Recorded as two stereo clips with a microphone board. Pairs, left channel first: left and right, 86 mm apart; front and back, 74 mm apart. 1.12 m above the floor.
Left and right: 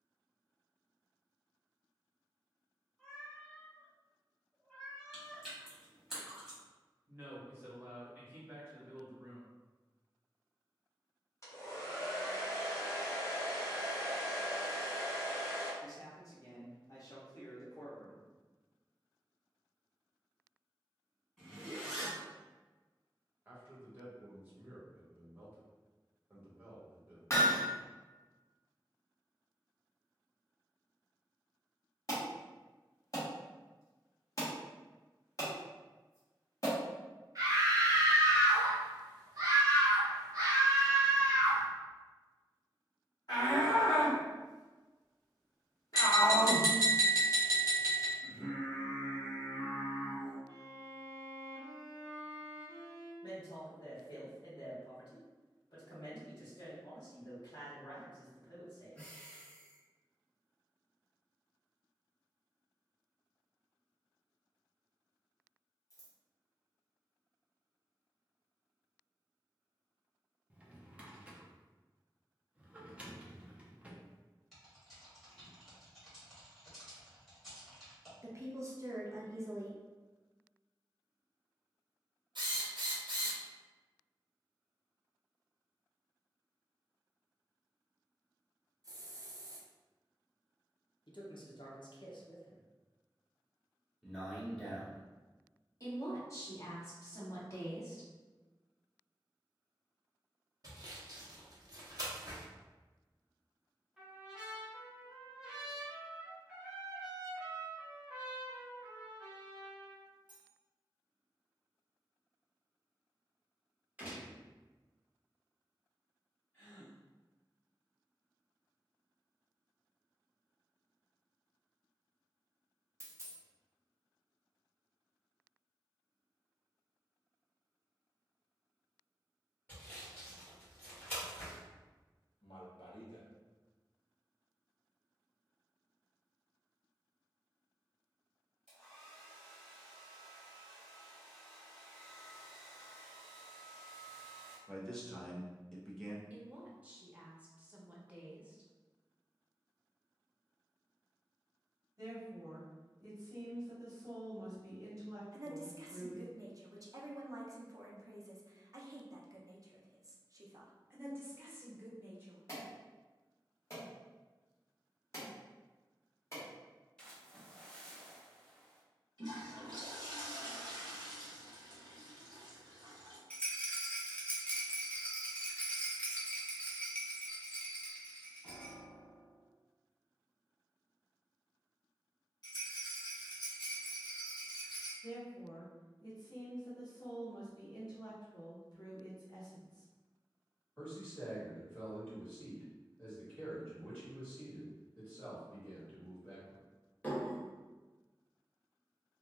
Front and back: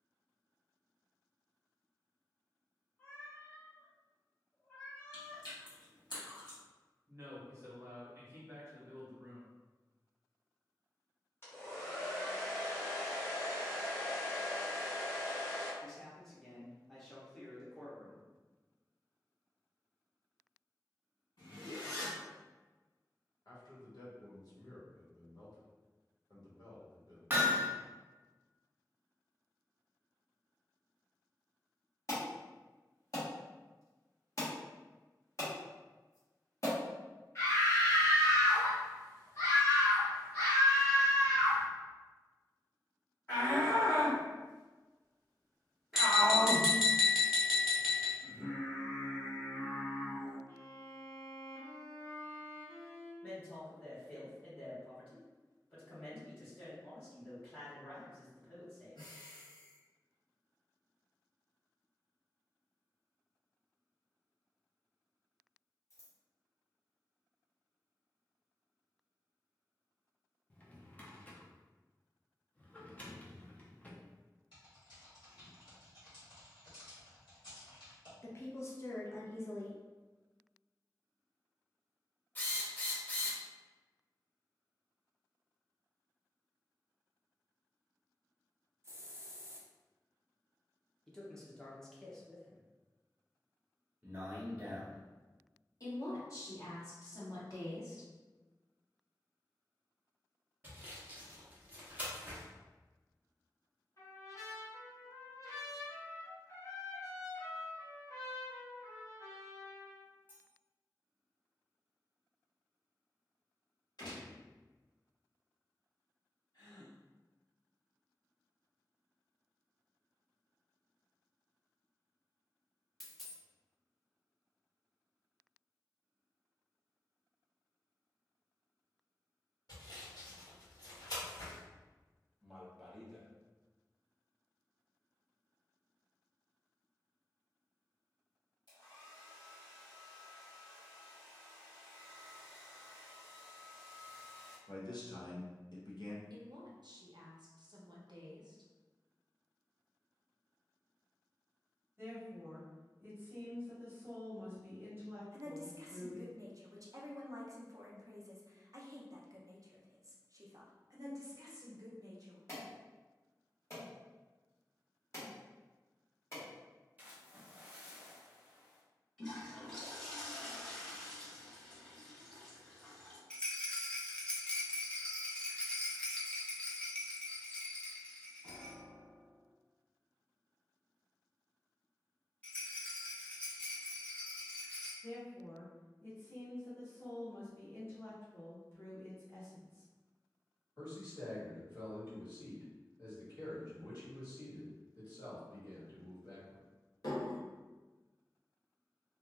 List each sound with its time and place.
3.0 s a cat meowing: 15° left, 0.9 m
5.1 s chewing: straight ahead, 1.4 m
7.1 s a man speaking: 145° right, 1.1 m
11.4 s a hair dryer: 45° left, 0.8 m
15.8 s a man speaking: 85° left, 0.7 m
21.4 s a zipper: 10° left, 1.7 m
23.4 s a man speaking: 25° right, 1.0 m
27.3 s hammering: 130° left, 0.7 m
32.1 s an alarm: 45° left, 0.9 m
37.4 s a scream: 50° right, 0.5 m
43.3 s a shout: 60° left, 1.3 m
45.9 s tapping: 95° left, 0.9 m
48.2 s singing: 35° left, 1.4 m
50.5 s a violin: 50° left, 1.1 m
53.2 s a man speaking: 60° left, 1.2 m
59.0 s breathing: 15° left, 0.8 m
65.9 s scissors: 45° left, 0.6 m
70.5 s a drawer: 35° right, 0.5 m
74.5 s typing on a keyboard: 5° left, 1.3 m
78.2 s a woman speaking: 45° right, 0.6 m
82.3 s a drill: 65° right, 0.7 m
88.8 s a hiss: 130° right, 0.5 m
91.1 s a man speaking: 85° left, 0.6 m
94.0 s a man speaking: 175° right, 0.7 m
95.8 s a woman speaking: 40° left, 1.2 m
100.6 s sawing: 120° right, 0.8 m
104.0 s a trumpet: 15° right, 0.9 m
110.3 s cutlery clinking: 115° right, 0.6 m
114.0 s a gunshot: 20° right, 1.0 m
116.5 s a gasp: 25° left, 1.4 m
123.0 s a dropped coin: 85° right, 0.5 m
129.7 s sawing: 25° left, 1.5 m
132.4 s a man speaking: 95° left, 0.9 m
138.7 s a hair dryer: 15° left, 1.5 m
144.7 s a man speaking: 5° left, 0.7 m
146.3 s a woman speaking: 165° right, 0.7 m
152.0 s a woman speaking: 125° right, 1.1 m
155.3 s a woman speaking: 135° right, 0.5 m
160.9 s a woman speaking: 150° right, 0.9 m
162.5 s an alarm: 40° left, 1.3 m
167.0 s a splash: 160° left, 0.6 m
169.2 s a toilet flushing: 80° right, 1.6 m
173.3 s a rattle: 50° left, 0.5 m
178.4 s a piano: 20° left, 2.0 m
182.4 s a rattle: 70° left, 0.8 m
185.0 s a woman speaking: 55° left, 0.8 m
190.8 s a man speaking: 25° left, 1.7 m
197.0 s dishes clattering: 20° left, 0.8 m